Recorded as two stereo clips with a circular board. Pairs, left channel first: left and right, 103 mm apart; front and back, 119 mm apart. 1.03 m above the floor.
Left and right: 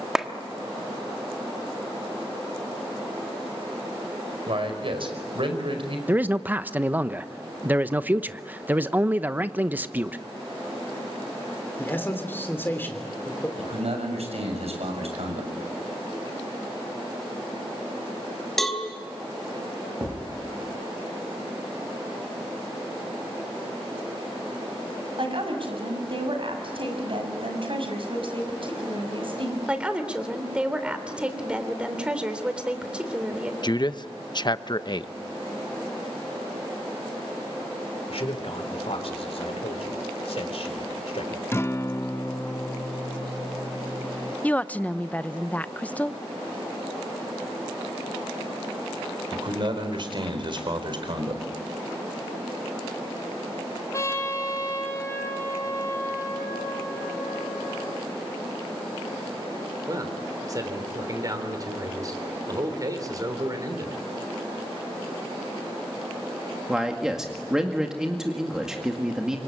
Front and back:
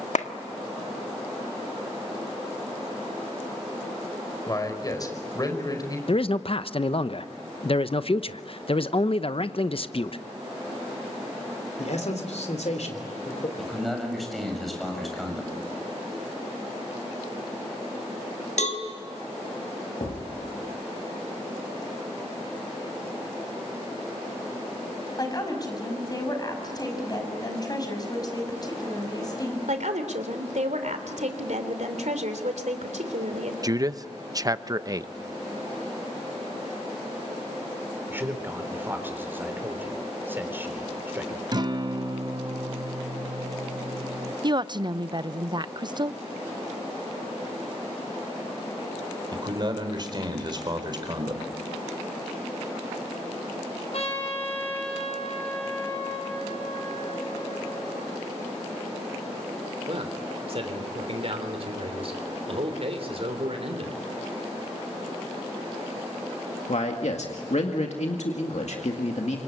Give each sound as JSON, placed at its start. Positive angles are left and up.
{"t": 0.1, "sound": "a clap", "azimuth_deg": -5, "distance_m": 1.5}
{"t": 4.5, "sound": "a man speaking", "azimuth_deg": -60, "distance_m": 5.0}
{"t": 6.1, "sound": "a man speaking", "azimuth_deg": -20, "distance_m": 0.8}
{"t": 11.8, "sound": "a man speaking", "azimuth_deg": 20, "distance_m": 3.0}
{"t": 13.6, "sound": "a man speaking", "azimuth_deg": -90, "distance_m": 7.0}
{"t": 18.6, "sound": "a cowbell", "azimuth_deg": 5, "distance_m": 3.5}
{"t": 20.0, "sound": "a thud", "azimuth_deg": -20, "distance_m": 8.0}
{"t": 25.2, "sound": "a woman speaking", "azimuth_deg": -55, "distance_m": 5.5}
{"t": 29.7, "sound": "a woman speaking", "azimuth_deg": -170, "distance_m": 3.0}
{"t": 33.6, "sound": "a man speaking", "azimuth_deg": 125, "distance_m": 0.9}
{"t": 38.1, "sound": "a man speaking", "azimuth_deg": 110, "distance_m": 4.0}
{"t": 41.5, "sound": "a guitar", "azimuth_deg": 145, "distance_m": 0.7}
{"t": 44.4, "sound": "a woman speaking", "azimuth_deg": 160, "distance_m": 0.6}
{"t": 49.3, "sound": "a man speaking", "azimuth_deg": -130, "distance_m": 4.0}
{"t": 53.9, "sound": "a trumpet", "azimuth_deg": 30, "distance_m": 5.0}
{"t": 59.9, "sound": "a man speaking", "azimuth_deg": -145, "distance_m": 3.5}
{"t": 66.7, "sound": "a man speaking", "azimuth_deg": -5, "distance_m": 2.0}